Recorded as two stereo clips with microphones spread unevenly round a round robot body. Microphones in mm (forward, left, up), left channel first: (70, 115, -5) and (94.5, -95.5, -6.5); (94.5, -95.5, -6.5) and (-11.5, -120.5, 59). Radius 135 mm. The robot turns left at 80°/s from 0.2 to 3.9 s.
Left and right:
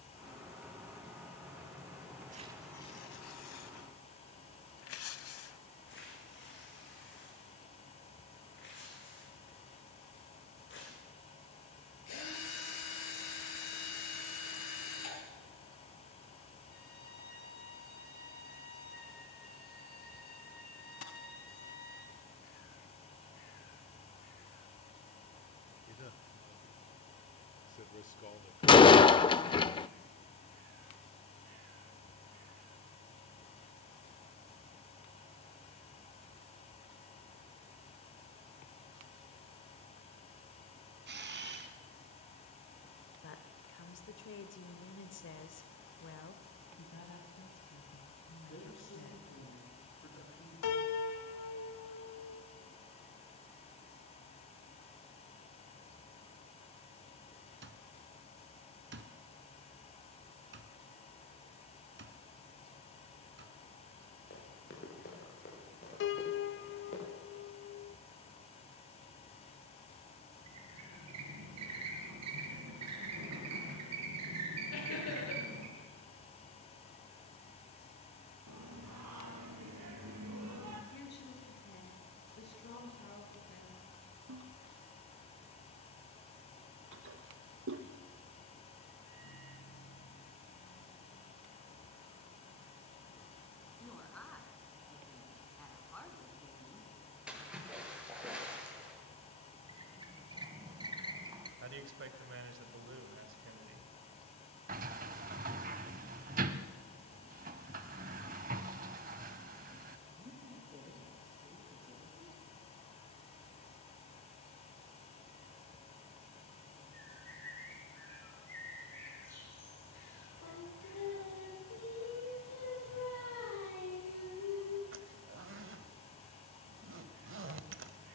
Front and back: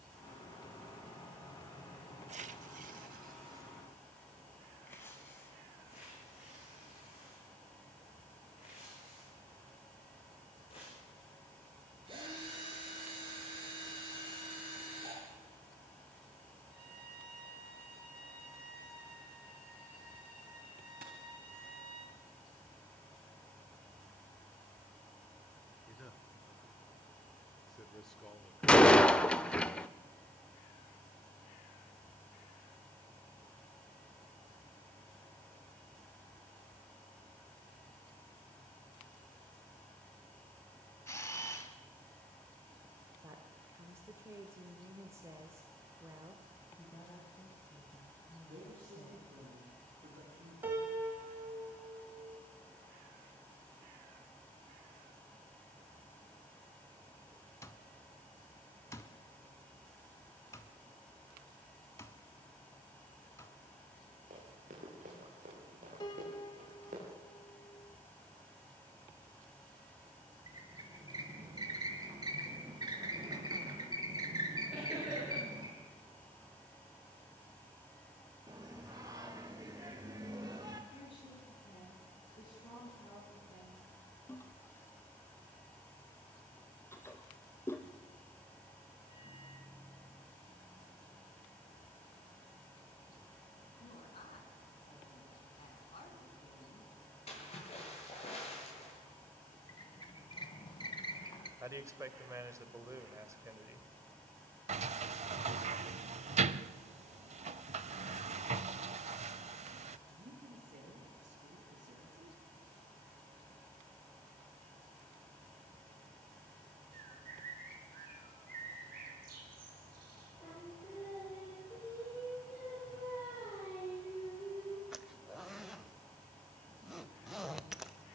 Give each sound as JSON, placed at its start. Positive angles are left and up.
{"t": 2.3, "sound": "tearing paper", "azimuth_deg": -145, "distance_m": 1.0}
{"t": 5.9, "sound": "tearing paper", "azimuth_deg": 65, "distance_m": 7.0}
{"t": 12.1, "sound": "a drill", "azimuth_deg": 120, "distance_m": 5.5}
{"t": 16.7, "sound": "a violin", "azimuth_deg": 55, "distance_m": 8.0}
{"t": 21.0, "sound": "a dropped coin", "azimuth_deg": 140, "distance_m": 1.2}
{"t": 25.9, "sound": "a man speaking", "azimuth_deg": 60, "distance_m": 1.1}
{"t": 28.6, "sound": "a door slam", "azimuth_deg": 40, "distance_m": 0.6}
{"t": 41.1, "sound": "a camera shutter", "azimuth_deg": -45, "distance_m": 2.0}
{"t": 43.2, "sound": "a woman speaking", "azimuth_deg": 100, "distance_m": 1.3}
{"t": 46.8, "sound": "a woman speaking", "azimuth_deg": 75, "distance_m": 3.0}
{"t": 48.5, "sound": "a man speaking", "azimuth_deg": 145, "distance_m": 6.0}
{"t": 50.6, "sound": "a piano", "azimuth_deg": 105, "distance_m": 1.6}
{"t": 57.6, "sound": "an alarm clock", "azimuth_deg": -50, "distance_m": 1.9}
{"t": 64.3, "sound": "running footsteps", "azimuth_deg": 155, "distance_m": 6.0}
{"t": 66.0, "sound": "a piano", "azimuth_deg": 65, "distance_m": 0.6}
{"t": 70.5, "sound": "a squeak", "azimuth_deg": -115, "distance_m": 5.5}
{"t": 74.7, "sound": "laughter", "azimuth_deg": 100, "distance_m": 8.5}
{"t": 78.5, "sound": "singing", "azimuth_deg": -110, "distance_m": 2.5}
{"t": 80.9, "sound": "a woman speaking", "azimuth_deg": 60, "distance_m": 8.0}
{"t": 84.3, "sound": "a toilet flushing", "azimuth_deg": -60, "distance_m": 2.5}
{"t": 89.0, "sound": "a microwave", "azimuth_deg": 120, "distance_m": 8.5}
{"t": 93.8, "sound": "a woman speaking", "azimuth_deg": 15, "distance_m": 4.5}
{"t": 97.3, "sound": "a splash", "azimuth_deg": 0, "distance_m": 8.5}
{"t": 99.7, "sound": "a squeak", "azimuth_deg": -15, "distance_m": 2.0}
{"t": 101.6, "sound": "a man speaking", "azimuth_deg": -85, "distance_m": 2.5}
{"t": 104.7, "sound": "a sliding door", "azimuth_deg": -145, "distance_m": 0.6}
{"t": 110.1, "sound": "a woman speaking", "azimuth_deg": -150, "distance_m": 8.5}
{"t": 116.9, "sound": "a bird", "azimuth_deg": 180, "distance_m": 4.0}
{"t": 120.4, "sound": "singing", "azimuth_deg": 90, "distance_m": 6.0}
{"t": 124.9, "sound": "a zipper", "azimuth_deg": -65, "distance_m": 1.3}